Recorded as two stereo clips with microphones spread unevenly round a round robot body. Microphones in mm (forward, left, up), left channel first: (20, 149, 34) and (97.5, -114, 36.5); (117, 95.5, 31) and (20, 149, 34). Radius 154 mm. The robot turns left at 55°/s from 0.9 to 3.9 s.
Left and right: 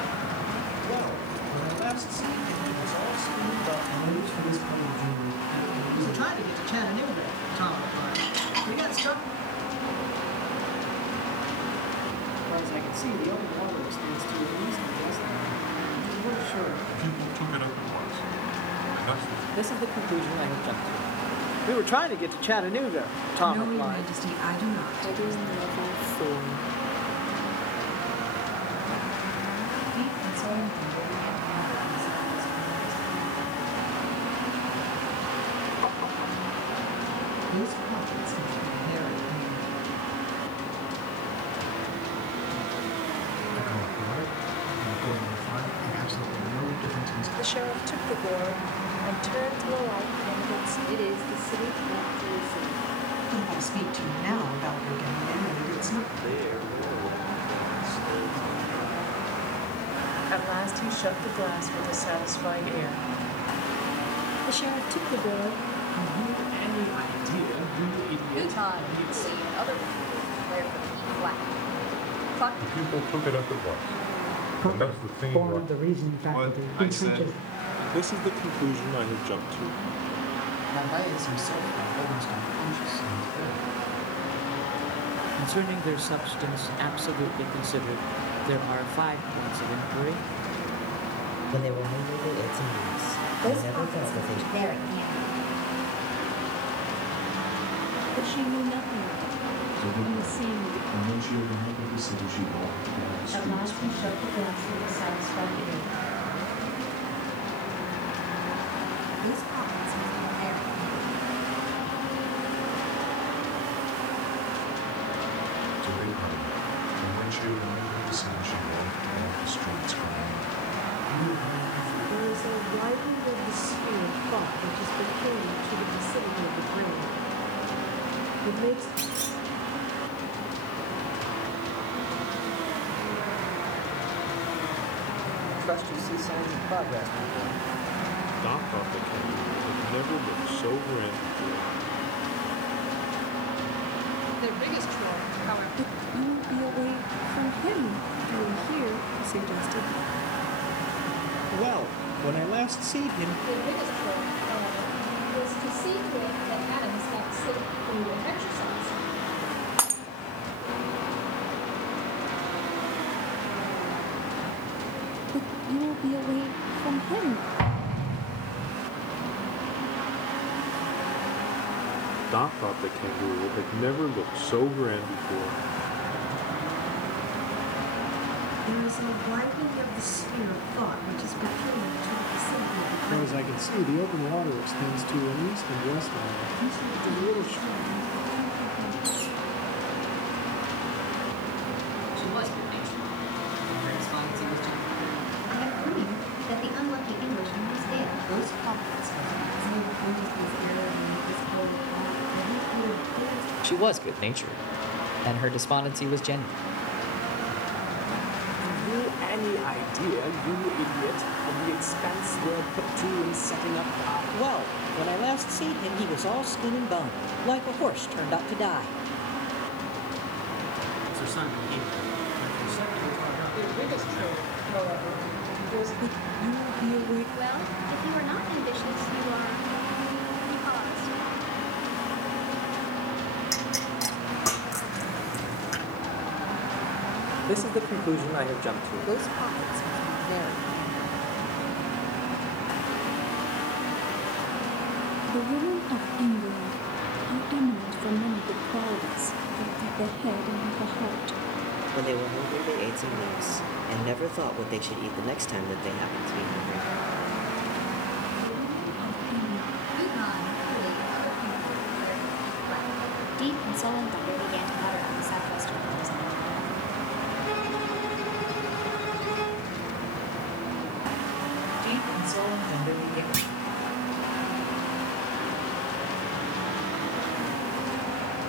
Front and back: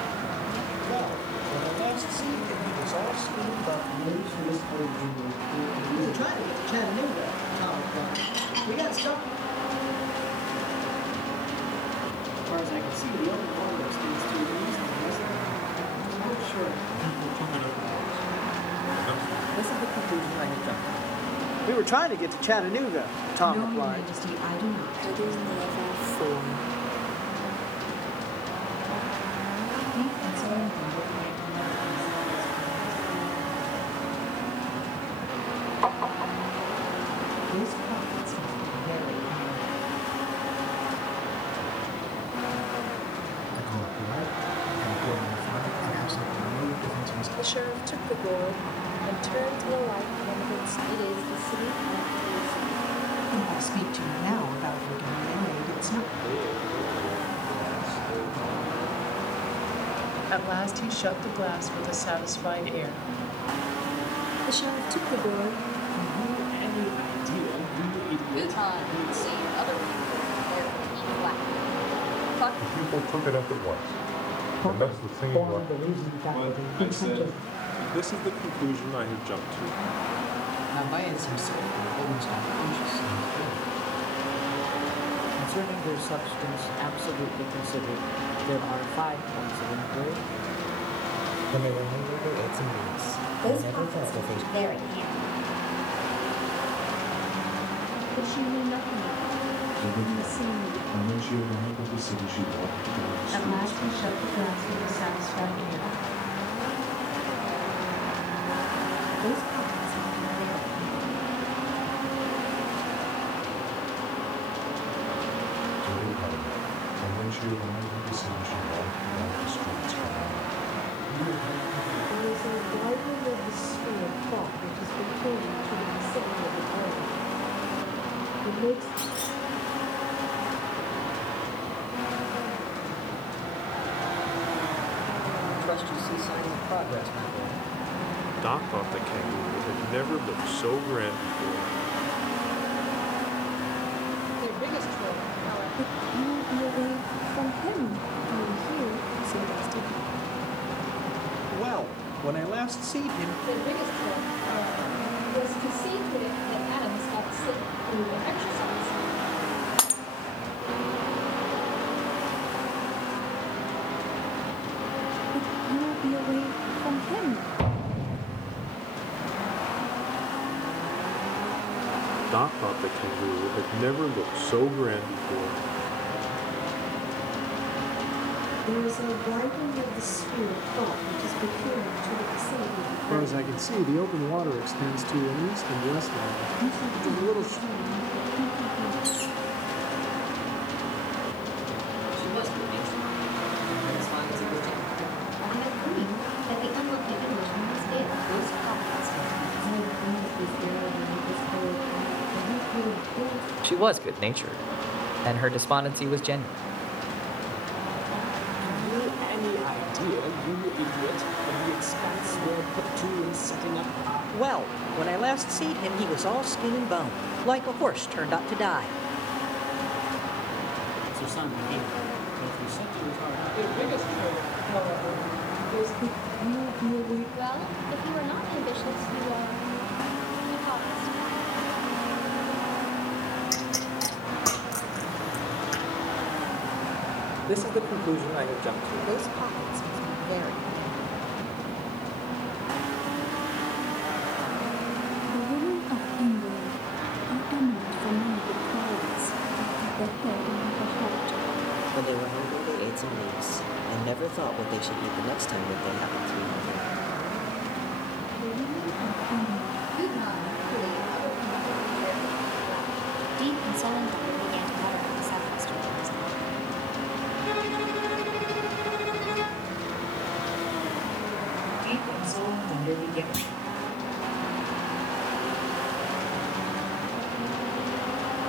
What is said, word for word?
Well, when I last seen him, he was all steamed up news for this poor Julie. We were trying to get to Chattanooga, Tom replied. We got stuck. As far as I can see, the open water extends to the east and west. I'm not sure. This is the conclusion I have jumped to. We were trying to get to Chattanooga, Tom no, replied. No, Your Majesty, I do not. It is level four. This conference has been very painful. The sheriff took the board and turned to the light candidates. It is the city of Policing. And I speak to you now about Wigan and it's not there. At last he shut the glass with a satisfied air. The sheriff took the board. Any idea, do you idiot? Good time. You'd see other people there for each black. Fuck. People took it at once. And that's the thing what, what I said. This is the conclusion I have jumped to. Narvaez himself was almost unconscious and dead. Concerning their substance absolutely considered, there are five points of inquiry. When they were hungry, they ate some meats. They never thought that they should. There again. But she knew nothing of it. She didn't see me. And when she arrived at the city, she walked down the street. At last he shut the glass with a satisfied air. This conference has been very During home, and when she arrived at the city, she walked down the streets crying. There is a widening of the sphere of thought which has been carried to the vicinity of the brain. It makes trust you see signs of progress, my boy. Doc thought the kangaroo had never looked so grand before. Their biggest trouble, however. But you won't be away from him over here, suggested. Well, when I last seen him... Their biggest trouble, however, was to see to it that Adams got sick through exercise. But you won't be away from him. Doc thought the kangaroo had never looked so grand before. There is a widening of the sphere of thought which is peculiar to the vicinity. As far as I can see, the open water extends to an east and west line. It is a little short. She was good natured. As long as it was gentle. I agree that the unlucky Englishman was gave a close confidence. She was good-natured, and her despondency was genuine. Have you any idea, you idiot, of the expense we're put to in setting up our... Well, when I last seen him, he was all skin and bone, like a horse turned out to die. So son, he... His biggest trait, however, is that you will be awake. Well, if you are not ambitious, you are... This is the conclusion I have jumped to. Those pockets must be very handy. The women of England are dominant for many good qualities, at the head and the heart. When they were hungry, they ate some leaves, and never thought what they should eat the next time that they happened to be hungry. Deep and sullen thunder began to mutter on the southwestern horizon. Deep and sullen thunder began.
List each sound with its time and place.
0.8 s a man speaking: 175° left, 2.5 m; by 3.8 s 20° left, 2.5 m
3.9 s a man speaking: 85° right, 3 m
6.0 s a man speaking: 40° right, 6 m
8.2 s dishes clattering: 45° right, 6 m
12.5 s a man speaking: 10° right, 3.5 m
16.9 s a man speaking: 60° right, 2.5 m
19.6 s a man speaking: 65° right, 1.0 m
21.7 s a man speaking: 25° left, 1.0 m
23.4 s a woman speaking: 50° right, 3.5 m
24.9 s a woman speaking: 160° left, 0.8 m
29.9 s a woman speaking: 55° right, 7 m
35.8 s tapping: 65° left, 0.6 m
37.5 s a woman speaking: 40° right, 7.5 m
43.5 s a man speaking: 20° left, 4.5 m
47.4 s a woman speaking: 20° left, 1.8 m
50.9 s a woman speaking: 25° right, 1.4 m
53.3 s a woman speaking: 20° left, 4 m
56.1 s a man speaking: 110° right, 1.8 m
60.3 s a woman speaking: 25° left, 2.5 m
64.5 s a woman speaking: 145° left, 1.5 m
65.9 s a man speaking: 45° right, 5 m
68.3 s a woman speaking: 5° left, 2.5 m
72.6 s a man speaking: 25° left, 1.8 m
74.6 s a man speaking: 35° right, 1.4 m
76.3 s a man speaking: 75° right, 3 m
77.9 s a man speaking: 105° right, 0.9 m
80.7 s a man speaking: straight ahead, 3.5 m
85.4 s a man speaking: 85° right, 0.9 m
91.5 s a man speaking: 170° left, 1.7 m
93.4 s a woman speaking: 10° left, 9 m
98.2 s a woman speaking: 25° right, 1.1 m
99.8 s a man speaking: 20° right, 6 m
103.3 s a woman speaking: 25° left, 3.5 m
109.2 s a woman speaking: 60° right, 4 m
115.8 s a man speaking: 100° right, 2 m
122.1 s a woman speaking: 70° right, 1.3 m
129.0 s a clunk: 65° right, 2 m
135.5 s a man speaking: 5° left, 2.5 m
138.4 s a man speaking: 55° left, 0.9 m
144.4 s a woman speaking: 90° right, 1.5 m
145.8 s a woman speaking: 60° right, 1.2 m
151.5 s a man speaking: 110° right, 1.1 m
153.5 s a woman speaking: straight ahead, 8.5 m
159.8 s breaking glass: 10° left, 2.5 m
165.3 s a woman speaking: 115° right, 0.7 m
167.6 s an explosion: 65° right, 3 m
172.3 s a man speaking: 155° left, 0.8 m
178.7 s a woman speaking: 40° right, 5 m
183.1 s a man speaking: 125° left, 1.4 m
186.6 s a woman speaking: 60° right, 4.5 m
189.0 s a bird: straight ahead, 7.5 m
192.2 s a man speaking: 30° right, 4.5 m
195.5 s a woman speaking: 15° left, 5.5 m
198.3 s a woman speaking: straight ahead, 2.5 m
199.6 s a woman speaking: 55° right, 6 m
203.6 s a man speaking: 85° left, 1.0 m
208.6 s a man speaking: straight behind, 1.0 m
214.3 s a man speaking: 70° left, 1.0 m
221.1 s a man speaking: 30° right, 3 m
223.6 s a woman speaking: 5° left, 9.5 m
226.0 s a woman speaking: 95° right, 1.3 m
227.3 s a woman speaking: 40° right, 1.9 m
233.5 s a pop: 25° left, 9 m
237.5 s a man speaking: 150° right, 1.2 m
239.1 s a woman speaking: 170° left, 1.1 m
245.3 s a woman speaking: 50° right, 1.1 m
251.9 s a man speaking: 15° right, 1.2 m
258.3 s a woman speaking: 90° right, 1.9 m
260.0 s a woman speaking: 40° right, 7 m
263.4 s a woman speaking: 170° left, 1.3 m
267.4 s a violin: 5° left, 7.5 m
271.8 s a woman speaking: 25° right, 9 m
273.3 s a clunk: 80° right, 3.5 m